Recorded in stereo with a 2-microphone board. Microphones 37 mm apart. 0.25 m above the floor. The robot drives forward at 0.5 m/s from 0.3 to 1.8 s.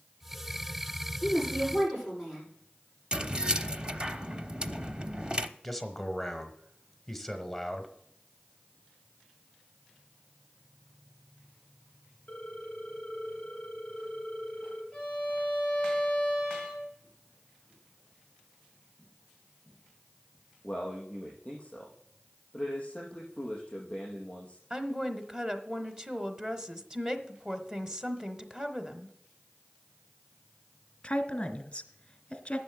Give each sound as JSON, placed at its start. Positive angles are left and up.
{"t": 1.2, "sound": "a woman speaking", "side_deg": -5, "distance_m": 8.5}
{"t": 3.1, "sound": "keys jangling", "side_deg": -25, "distance_m": 0.6}
{"t": 5.6, "sound": "a man speaking", "side_deg": 5, "distance_m": 1.1}
{"t": 12.3, "sound": "a ringtone", "side_deg": 35, "distance_m": 1.4}
{"t": 14.9, "sound": "a violin", "side_deg": 15, "distance_m": 6.5}
{"t": 20.6, "sound": "a man speaking", "side_deg": 35, "distance_m": 7.0}
{"t": 24.7, "sound": "a woman speaking", "side_deg": -20, "distance_m": 1.0}
{"t": 31.0, "sound": "a woman speaking", "side_deg": 25, "distance_m": 1.0}